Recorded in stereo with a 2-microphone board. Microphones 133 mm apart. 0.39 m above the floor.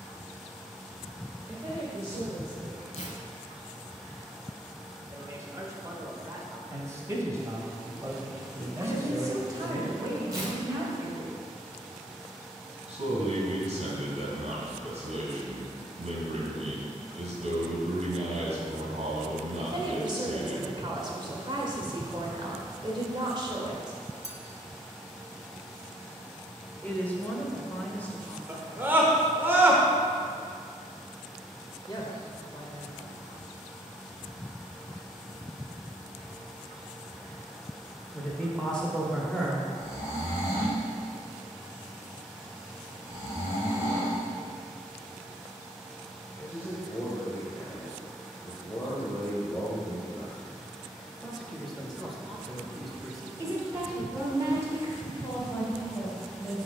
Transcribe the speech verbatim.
Slowly we descended that mountain, but slowly, deliberately, as though the brooding eyes of the hall would not be seen. The palace were surprised to see Coronel. They did not show it. It is one of the finest. Ah! Ah! Yeah. Would it be possible for her? Prosecutors themselves often accuse priests. Is it fact that one man qualified to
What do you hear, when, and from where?
1.5 s a woman speaking: 15° right (ahead or behind), 1.0 m; by 2.8 s 60° right (ahead or behind), 2 m
2.9 s tearing paper: 60° left (ahead or behind), 1.1 m
5.1 s a man speaking: 25° right (ahead or behind), 1.0 m
6.7 s a man speaking: 25° right (ahead or behind), 1.5 m
8.8 s a woman speaking: 25° right (ahead or behind), 1.8 m
10.3 s tearing paper: 30° right (ahead or behind), 1.6 m
12.9 s a man speaking: 55° right (ahead or behind), 2.5 m
19.6 s a woman speaking: 35° right (ahead or behind), 1.2 m
24.2 s a clink: 25° left (ahead or behind), 0.5 m
26.8 s a woman speaking: 10° left (ahead or behind), 1.0 m
28.5 s a scream: 15° right (ahead or behind), 0.8 m
31.9 s a man speaking: 30° left (ahead or behind), 1.0 m
38.1 s a man speaking: 5° left (ahead or behind), 1.3 m
39.7 s snoring: 20° left (ahead or behind), 2.5 m
46.4 s a man speaking: 15° left (ahead or behind), 1.1 m
51.2 s a man speaking: centre (ahead or behind), 1.0 m
53.4 s a woman speaking: 25° right (ahead or behind), 1.1 m
55.1 s a woman speaking: 30° left (ahead or behind), 1.9 m